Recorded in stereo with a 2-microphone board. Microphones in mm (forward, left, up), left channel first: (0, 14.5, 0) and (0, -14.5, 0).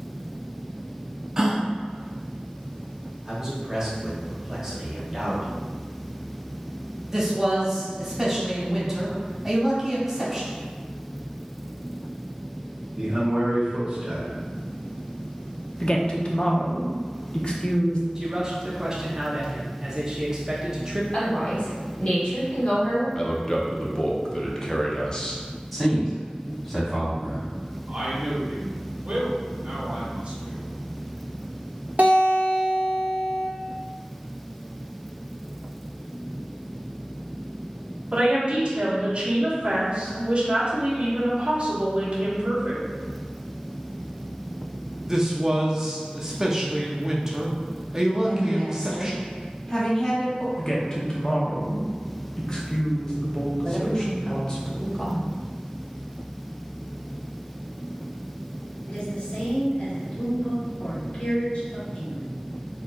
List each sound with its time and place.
1.4 s a gasp: 20° right (ahead or behind), 0.6 m
3.2 s a man speaking: 20° right (ahead or behind), 1.3 m
7.1 s a man speaking: 15° right (ahead or behind), 1.2 m
13.0 s a man speaking: 25° right (ahead or behind), 1.1 m
15.8 s a woman speaking: 35° left (ahead or behind), 0.6 m
18.1 s a man speaking: 20° right (ahead or behind), 0.6 m
21.1 s a woman speaking: 45° left (ahead or behind), 1.8 m
23.1 s a man speaking: 25° left (ahead or behind), 0.6 m
25.7 s a man speaking: centre (ahead or behind), 1.6 m
27.9 s a man speaking: 45° right (ahead or behind), 1.5 m
32.0 s a guitar: 65° right (ahead or behind), 0.9 m
38.1 s a woman speaking: 45° right (ahead or behind), 1.3 m
45.1 s a man speaking: 20° right (ahead or behind), 0.6 m
48.3 s a woman speaking: 25° left (ahead or behind), 1.3 m
50.6 s a woman speaking: 25° left (ahead or behind), 0.8 m
53.6 s a woman speaking: 10° left (ahead or behind), 0.9 m
58.9 s a woman speaking: 45° left (ahead or behind), 1.1 m